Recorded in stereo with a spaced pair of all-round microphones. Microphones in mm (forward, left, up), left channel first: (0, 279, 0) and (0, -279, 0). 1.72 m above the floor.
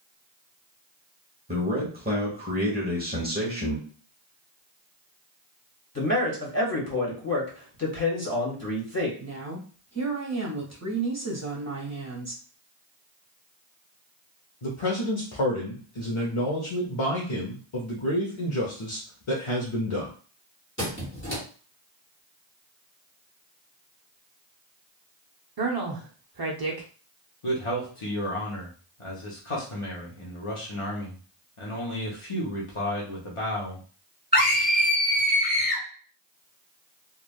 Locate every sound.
1.5 s a man speaking: 15° right (ahead or behind), 1.0 m
6.0 s a man speaking: 25° left (ahead or behind), 1.6 m
9.2 s a woman speaking: 25° right (ahead or behind), 1.5 m
14.6 s a man speaking: 55° left (ahead or behind), 0.7 m
20.8 s a squeak: 20° left (ahead or behind), 1.4 m
25.6 s a woman speaking: 40° right (ahead or behind), 0.6 m
27.4 s a man speaking: 60° left (ahead or behind), 0.9 m
34.3 s a scream: 15° left (ahead or behind), 1.6 m